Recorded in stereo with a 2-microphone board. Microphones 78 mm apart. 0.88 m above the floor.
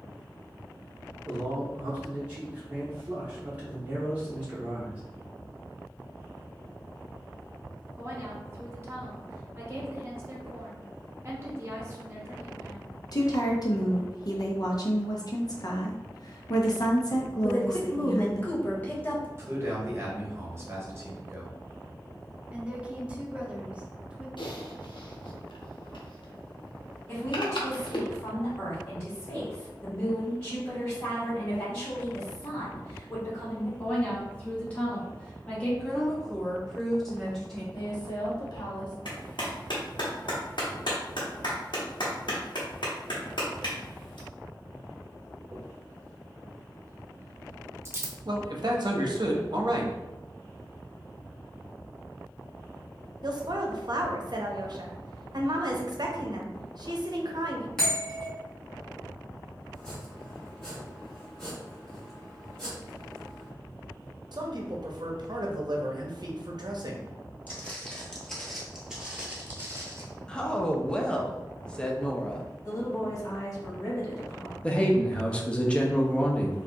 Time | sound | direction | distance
1.3 | a man speaking | 20° right (ahead or behind) | 1.1 m
8.0 | a woman speaking | 30° right (ahead or behind) | 1.1 m
13.1 | a woman speaking | 55° left (ahead or behind) | 0.8 m
17.4 | a woman speaking | 25° left (ahead or behind) | 1.0 m
19.4 | a man speaking | 35° right (ahead or behind) | 1.1 m
22.5 | a woman speaking | 15° right (ahead or behind) | 0.8 m
24.4 | typing on a keyboard | 80° left | 0.8 m
27.1 | a woman speaking | 25° left (ahead or behind) | 1.6 m
33.8 | a woman speaking | 15° left (ahead or behind) | 1.0 m
35.8 | a woman speaking | 5° left (ahead or behind) | 1.5 m
37.7 | a woman speaking | 65° left (ahead or behind) | 1.3 m
39.0 | a clap | 75° left (ahead or behind) | 1.1 m
45.5 | a dropped coin | 35° right (ahead or behind) | 0.6 m
48.2 | a man speaking | 65° right (ahead or behind) | 0.8 m
53.2 | a woman speaking | 60° right (ahead or behind) | 0.7 m
57.8 | a bell | 10° left (ahead or behind) | 1.6 m
59.7 | chopping | 10° left (ahead or behind) | 1.7 m
64.3 | a man speaking | 60° right (ahead or behind) | 0.8 m
67.5 | footsteps | 20° left (ahead or behind) | 1.5 m
70.3 | a woman speaking | 15° left (ahead or behind) | 0.5 m
72.7 | a woman speaking | 45° left (ahead or behind) | 1.9 m
74.6 | a man speaking | 15° left (ahead or behind) | 0.7 m